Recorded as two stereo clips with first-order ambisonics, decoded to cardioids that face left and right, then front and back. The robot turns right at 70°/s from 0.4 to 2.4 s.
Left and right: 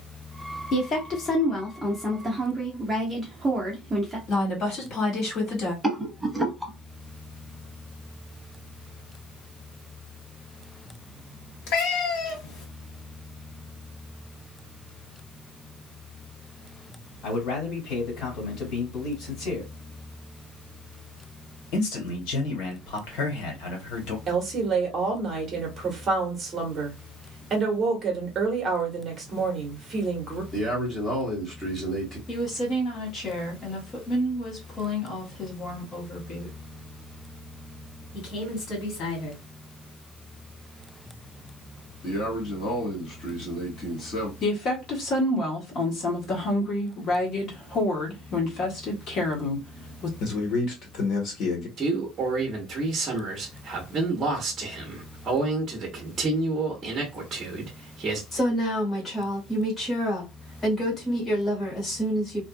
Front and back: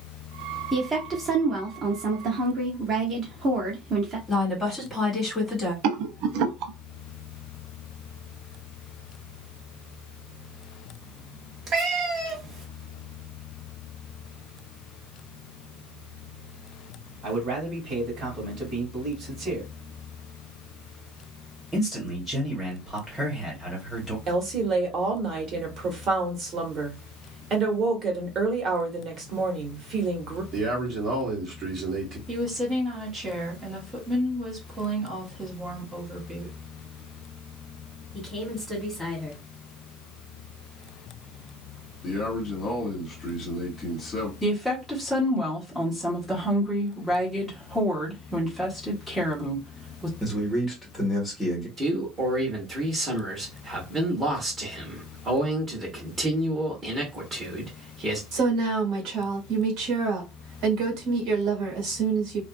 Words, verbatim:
The effect of sudden wealth on some of the hungry, ragged horde who infest... Line the buttered pie dish with the dough. I would rather be paid the compliment of being believed sincere. Instantly, Jenny Wren popped her head out of her door. Elsie lay all night in a profound slumber, and awoke at an early hour the next morning, feeling gr- The average in all industries in eighteen... He was sitting on a chair, and a footman was pulling off his warm overboot. He came and stood beside her. The average in all industries in eighteen seventy... The effect of sudden wealth on some of the hungry, ragged horde who infested Caribou was... As we reached the Nevsky again... Two or even three summers have been lost to him, owing to the continual inquietude he has... So now, my child, you may cheer up and go to meet your lover as soon as you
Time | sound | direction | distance
0.7 | a woman speaking | 85° left | 0.8 m
4.3 | a woman speaking | 75° left | 1.6 m
5.8 | a rattle | 175° right | 0.6 m
11.7 | a cat meowing | 125° left | 1.3 m
17.2 | a man speaking | 125° left | 1.6 m
21.7 | a man speaking | 90° left | 1.7 m
24.3 | a woman speaking | 145° right | 1.1 m
30.5 | a man speaking | 160° left | 1.4 m
32.3 | a woman speaking | 125° left | 1.1 m
38.1 | a woman speaking | 90° left | 2 m
42.0 | a man speaking | 65° left | 1.6 m
44.4 | a woman speaking | 90° left | 1.1 m
50.2 | a man speaking | 80° left | 1.3 m
51.8 | a man speaking | 130° right | 0.9 m
58.3 | a woman speaking | 160° left | 1.4 m